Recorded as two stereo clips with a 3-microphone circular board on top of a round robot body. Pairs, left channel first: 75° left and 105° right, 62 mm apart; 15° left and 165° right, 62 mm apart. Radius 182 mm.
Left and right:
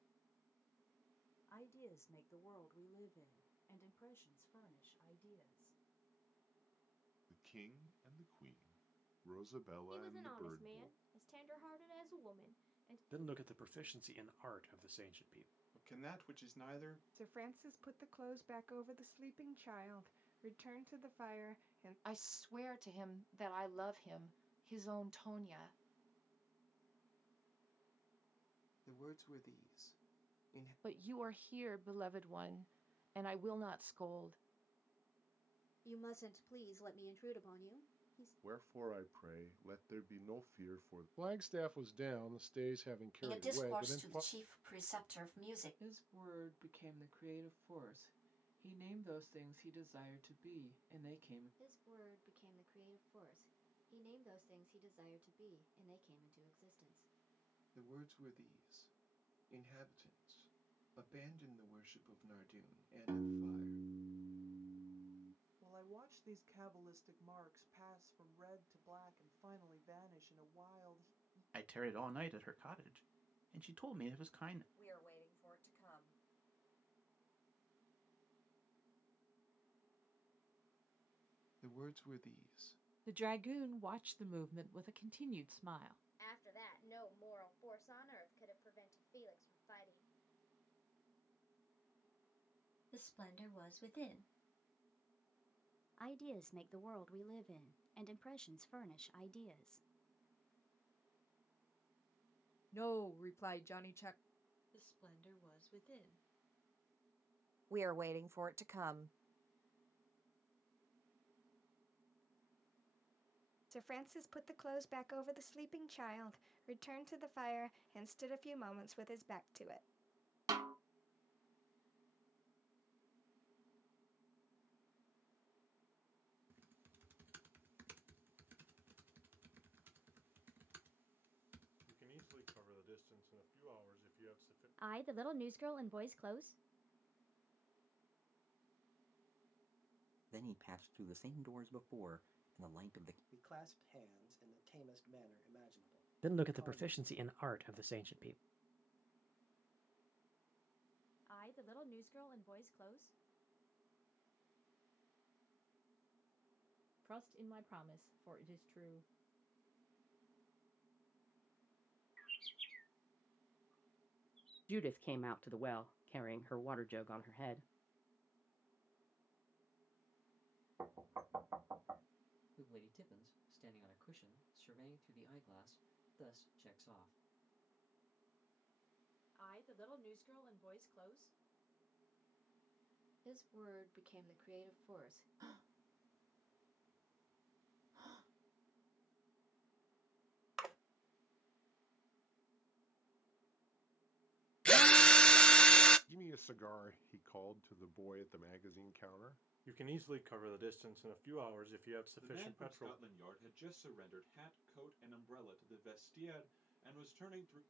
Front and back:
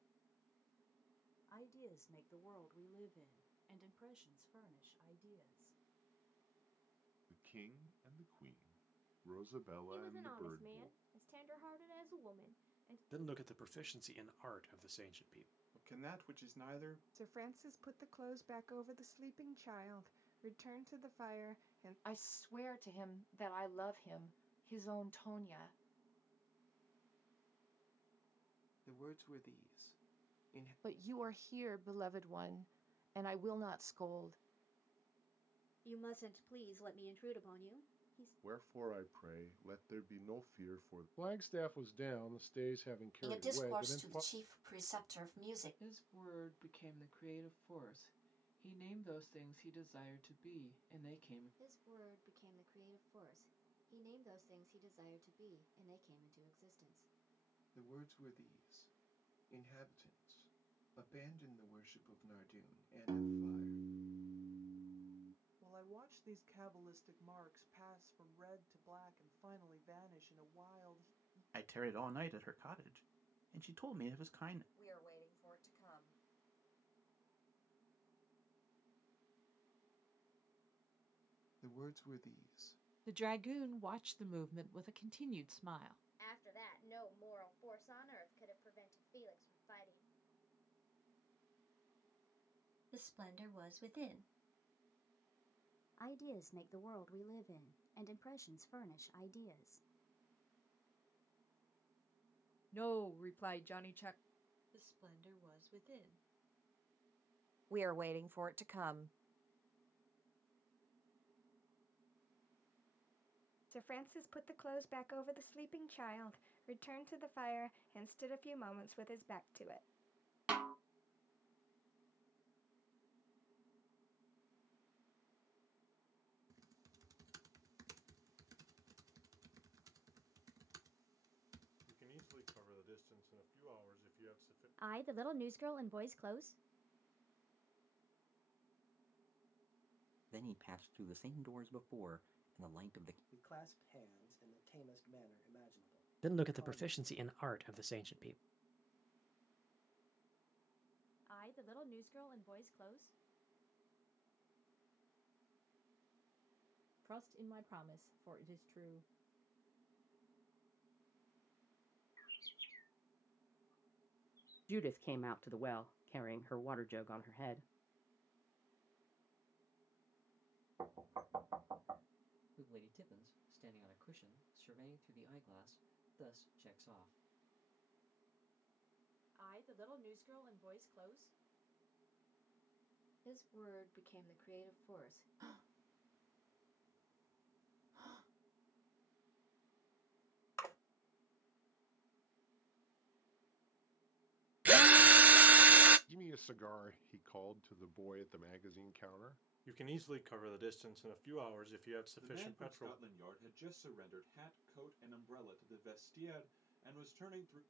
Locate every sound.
1.5 s a woman speaking: 35° left, 1.4 m; by 5.8 s 140° left, 1.9 m
7.3 s a man speaking: 175° left, 0.8 m
9.9 s a woman speaking: 170° left, 0.9 m
13.1 s a man speaking: 80° right, 1.1 m
15.7 s a man speaking: 155° left, 1.3 m
17.1 s a woman speaking: 160° right, 0.7 m
22.1 s a woman speaking: 30° right, 1.4 m
28.9 s a man speaking: 70° left, 0.9 m
30.8 s a woman speaking: 160° right, 0.5 m
35.9 s a woman speaking: 60° left, 1.1 m
38.4 s a man speaking: 140° right, 0.7 m
41.2 s a man speaking: 40° right, 0.7 m
43.2 s a woman speaking: 175° right, 2 m
45.8 s a woman speaking: 55° right, 1.5 m
51.6 s a woman speaking: 165° right, 1.5 m
57.8 s a man speaking: 35° right, 1.3 m
63.1 s a piano: 155° right, 1.0 m
65.6 s a woman speaking: 130° right, 1.1 m
71.5 s a man speaking: 165° right, 0.9 m
74.8 s a woman speaking: 20° left, 1.8 m
81.6 s a man speaking: 5° left, 0.9 m
83.1 s a woman speaking: 115° right, 0.8 m
86.2 s a woman speaking: 45° left, 1.1 m
92.9 s a woman speaking: 135° left, 1.9 m
96.0 s a woman speaking: straight ahead, 0.7 m
102.7 s a woman speaking: 60° left, 0.8 m
104.7 s a woman speaking: 140° left, 1.8 m
107.7 s a woman speaking: 125° right, 0.6 m
113.7 s a woman speaking: 10° right, 0.7 m
120.5 s a snare drum: 90° right, 0.7 m
126.5 s typing on a keyboard: 160° right, 0.7 m
131.9 s a man speaking: 145° right, 1.4 m
134.8 s a woman speaking: 150° right, 0.6 m
140.3 s a man speaking: 125° right, 0.8 m
143.3 s a man speaking: 30° right, 1.6 m
146.2 s a man speaking: 75° right, 0.5 m
151.3 s a woman speaking: 50° left, 1.0 m
157.1 s a woman speaking: 175° right, 0.7 m
162.2 s a bird: 5° right, 1.0 m
164.7 s a woman speaking: 35° left, 0.6 m
170.8 s knocking: 150° right, 0.8 m
172.6 s a man speaking: 160° left, 1.4 m
179.3 s a woman speaking: 145° left, 2 m
183.2 s a woman speaking: 35° right, 1.6 m
185.4 s a gasp: 135° right, 0.9 m
190.6 s a splash: 25° right, 1.5 m
194.7 s a drill: 140° left, 0.6 m
196.1 s a man speaking: 65° left, 0.5 m
199.7 s a man speaking: 75° right, 1.2 m
202.2 s a man speaking: 175° right, 1.6 m